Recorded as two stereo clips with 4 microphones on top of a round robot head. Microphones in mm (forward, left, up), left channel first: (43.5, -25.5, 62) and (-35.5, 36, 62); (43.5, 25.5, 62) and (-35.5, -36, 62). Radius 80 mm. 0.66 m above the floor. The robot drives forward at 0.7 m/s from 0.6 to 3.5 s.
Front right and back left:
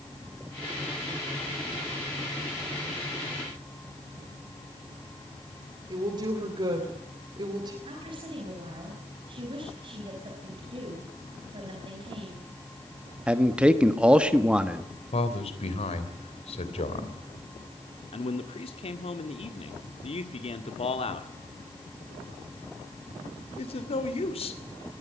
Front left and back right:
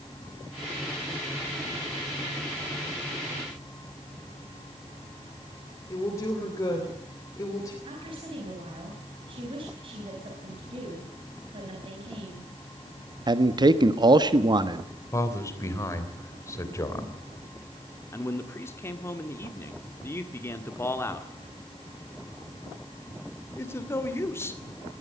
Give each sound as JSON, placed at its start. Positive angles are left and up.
{"t": 5.9, "sound": "a woman speaking", "azimuth_deg": 100, "distance_m": 3.5}
{"t": 7.8, "sound": "a woman speaking", "azimuth_deg": 180, "distance_m": 5.0}
{"t": 13.3, "sound": "a man speaking", "azimuth_deg": -145, "distance_m": 1.3}
{"t": 15.1, "sound": "a man speaking", "azimuth_deg": -25, "distance_m": 3.0}
{"t": 18.1, "sound": "a man speaking", "azimuth_deg": -25, "distance_m": 1.6}
{"t": 23.6, "sound": "a man speaking", "azimuth_deg": -25, "distance_m": 2.5}